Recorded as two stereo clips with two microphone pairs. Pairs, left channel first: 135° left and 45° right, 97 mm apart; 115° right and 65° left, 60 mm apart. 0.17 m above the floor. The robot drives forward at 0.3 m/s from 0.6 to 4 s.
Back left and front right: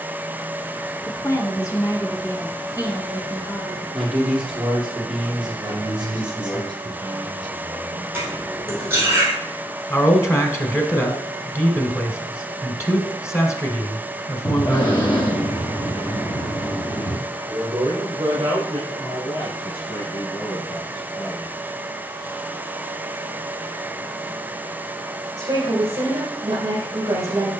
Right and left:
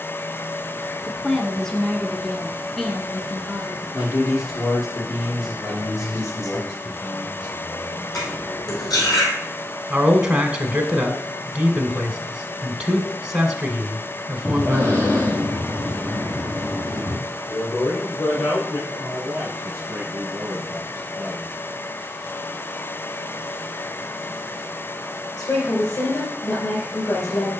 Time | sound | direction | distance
1.1 | a woman speaking | 165° left | 1.3 m
3.9 | a man speaking | 125° right | 5 m
5.6 | a man speaking | 90° right | 2.5 m
8.1 | cutlery clinking | 110° right | 3.5 m
9.9 | a man speaking | 130° left | 1.2 m
14.4 | breathing | 175° left | 2.5 m
17.5 | a man speaking | 100° right | 4.5 m
18.9 | a man speaking | 120° left | 3.5 m
25.4 | a woman speaking | 100° right | 4.5 m